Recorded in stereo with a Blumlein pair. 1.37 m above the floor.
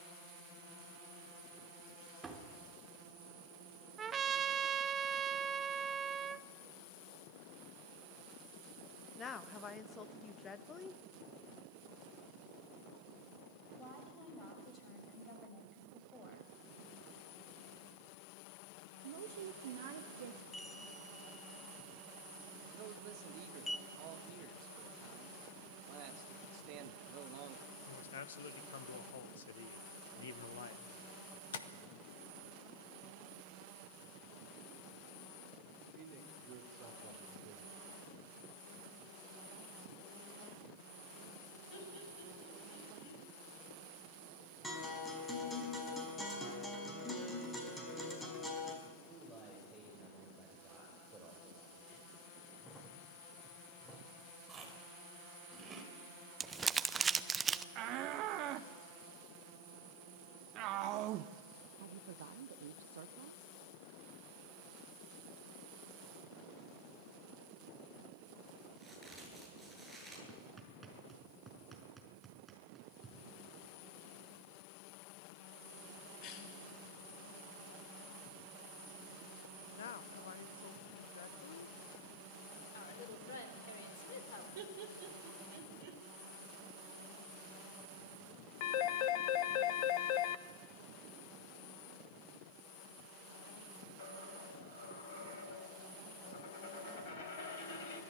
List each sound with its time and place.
2.2 s a door slam: 15° right, 3.5 m
4.0 s a trumpet: 20° right, 0.7 m
9.2 s a woman speaking: 25° left, 1.2 m
13.8 s a woman speaking: 30° left, 7 m
19.0 s a woman speaking: 60° right, 1.4 m
20.5 s a chime: 10° left, 1.5 m
22.8 s a man speaking: 45° right, 1.8 m
27.9 s a man speaking: 65° left, 1.5 m
31.5 s tapping: 60° left, 1.2 m
35.8 s a man speaking: 45° right, 5 m
41.7 s laughter: 35° left, 10 m
44.6 s a guitar: 10° left, 5.5 m
48.9 s a man speaking: 10° right, 7 m
52.6 s a crack: 15° left, 3.5 m
54.5 s chewing: 20° right, 5 m
56.4 s crumpling: 15° right, 0.8 m
57.8 s a shout: 40° right, 0.9 m
61.8 s a woman speaking: 60° right, 0.5 m
68.7 s a crack: 5° right, 9.5 m
70.3 s hammering: 10° right, 5.5 m
76.2 s a cough: 40° left, 1.4 m
79.8 s a woman speaking: 65° left, 0.6 m
82.7 s a woman speaking: 55° left, 4 m
84.5 s laughter: 55° right, 5 m
88.6 s a phone ringing: 45° left, 0.8 m
94.0 s a dropped coin: 55° left, 3.5 m